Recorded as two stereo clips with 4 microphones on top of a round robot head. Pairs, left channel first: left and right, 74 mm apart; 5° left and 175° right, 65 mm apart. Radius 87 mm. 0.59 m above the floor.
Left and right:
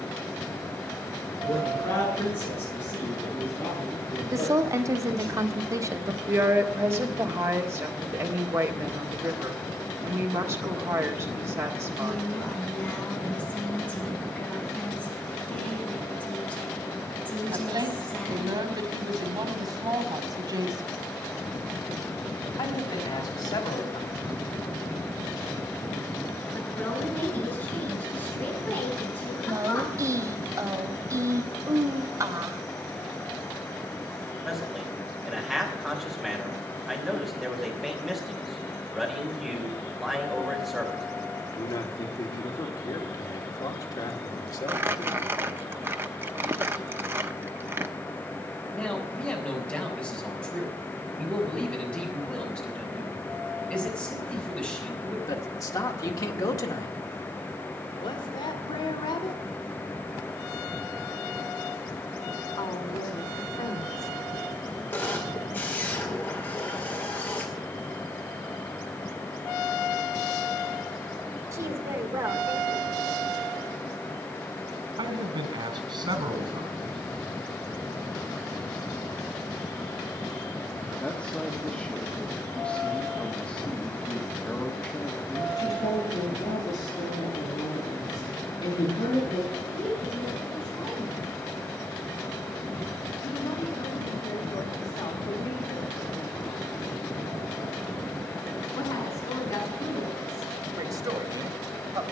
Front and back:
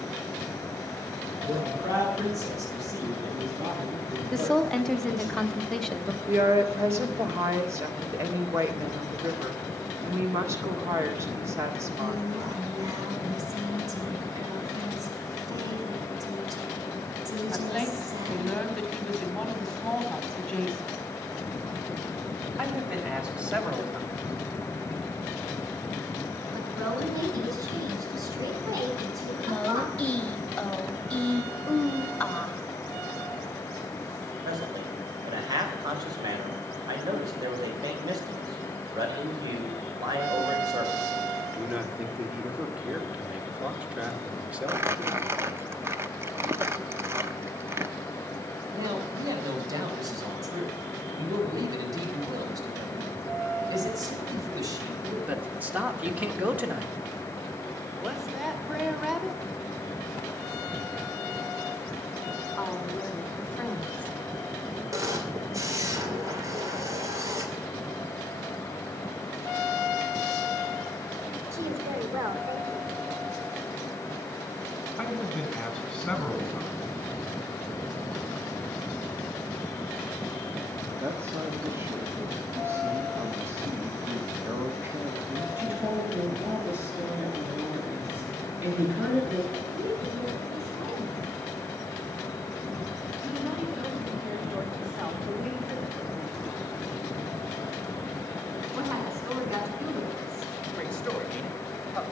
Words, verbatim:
The soul enters into contemplation. We are as at the highest end of any white man on the river, and we must go higher to be satisfied. At length, they learned that he was in one of the small huts adjacent. I have been asked several times. Roll E is changed straightway into Roll E, O, E, U, Ah. Presently, in a half-conscious manner, I noticed there was a faint mistiness, ruddy in hue, lying over its surface. Do not think that you ever appeared behind Foxcraft and himself. Now, we have no doubt this is all true. We will believe it indeed we will, Mister Bentley. Is it simply for the sheep? But stop, you can't go tonight. What's that, Brer Rabbit? Our royal friends. She is very well, thank you. I have been asked several times. That side of the ship that you can see from the sea through the narrow channel into the enormous scale of the mountains, and you heard it with anything that was fine. Do you know the earth compared for himself to read the What kind of story got through with us? Great story.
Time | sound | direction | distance
1.4 | a man speaking | 135° left | 9 m
4.3 | a woman speaking | 75° right | 1.3 m
6.3 | a woman speaking | 135° right | 2 m
12.0 | a woman speaking | 160° left | 5.5 m
17.5 | a woman speaking | 80° right | 2.5 m
22.6 | a man speaking | 110° left | 4 m
26.5 | a woman speaking | 155° left | 5.5 m
29.5 | a woman speaking | 70° right | 1.7 m
34.5 | a man speaking | 175° right | 4 m
41.4 | a man speaking | 115° left | 1.9 m
44.7 | crumpling | 140° right | 0.9 m
48.7 | a man speaking | 165° left | 4.5 m
55.3 | a man speaking | 120° left | 1.9 m
58.0 | a woman speaking | 95° left | 1.8 m
62.6 | a woman speaking | 75° left | 2.5 m
64.9 | a camera shutter | 155° left | 2.5 m
71.5 | a woman speaking | 135° right | 1.9 m
75.0 | a man speaking | 80° right | 3 m
81.0 | a man speaking | 160° left | 1.5 m
85.6 | a woman speaking | 120° left | 8.5 m
89.5 | a woman speaking | 145° left | 4 m
93.2 | a woman speaking | 110° left | 2 m
98.7 | a woman speaking | 130° left | 8.5 m
100.8 | a man speaking | 70° right | 1.6 m